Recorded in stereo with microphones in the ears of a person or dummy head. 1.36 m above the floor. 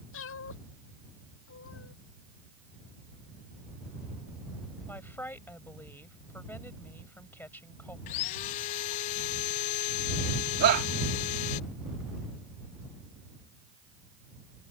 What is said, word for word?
My fright, I believe, prevented me from catching cold. Ah!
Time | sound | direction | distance
0.1 | a cat meowing | 75° left (ahead or behind) | ?
4.9 | a woman speaking | 10° left (ahead or behind) | ?
8.1 | sawing | 35° left (ahead or behind) | ?
10.6 | a shout | 55° right (ahead or behind) | ?